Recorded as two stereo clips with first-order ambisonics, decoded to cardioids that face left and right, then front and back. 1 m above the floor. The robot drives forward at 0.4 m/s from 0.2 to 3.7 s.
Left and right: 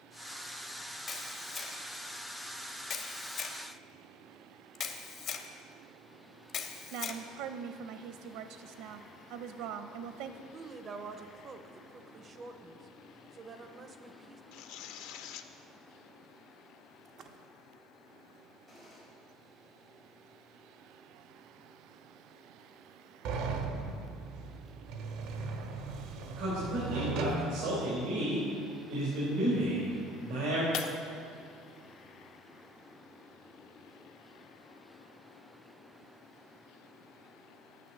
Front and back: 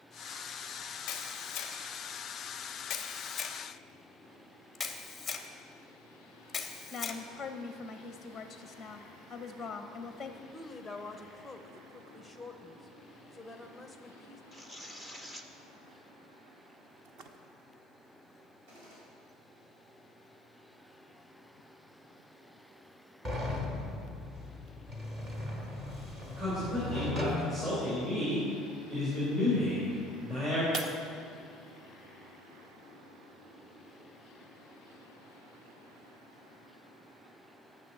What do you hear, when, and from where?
1.1 s a camera shutter: 20° left, 1.4 m; by 7.2 s 75° left, 0.7 m
6.9 s a woman speaking: 80° right, 0.5 m
10.5 s a woman speaking: 90° right, 0.6 m
14.5 s tearing paper: 100° left, 0.5 m
17.1 s a splash: 145° right, 0.7 m
18.7 s a gunshot: 175° left, 3 m
23.2 s a sliding door: 115° right, 1.2 m
26.4 s a man speaking: 125° right, 4 m
30.7 s breaking glass: 125° left, 0.7 m